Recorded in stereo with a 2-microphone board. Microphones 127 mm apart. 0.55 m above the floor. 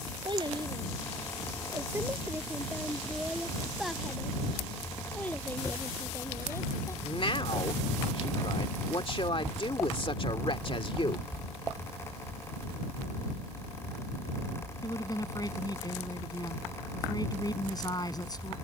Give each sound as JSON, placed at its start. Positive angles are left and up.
{"t": 0.2, "sound": "a child speaking", "side_deg": -40}
{"t": 7.0, "sound": "a man speaking", "side_deg": 45}
{"t": 14.8, "sound": "a woman speaking", "side_deg": 30}